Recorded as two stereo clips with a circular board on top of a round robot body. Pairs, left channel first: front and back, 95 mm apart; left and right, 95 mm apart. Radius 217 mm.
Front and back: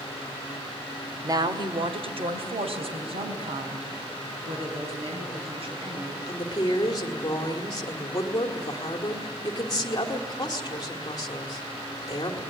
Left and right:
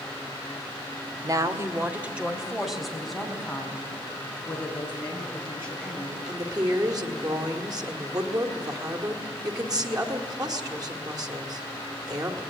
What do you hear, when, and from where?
1.2 s a woman speaking: 130° right, 1.5 m; by 6.2 s 170° left, 8.5 m
6.3 s a woman speaking: 45° right, 2.5 m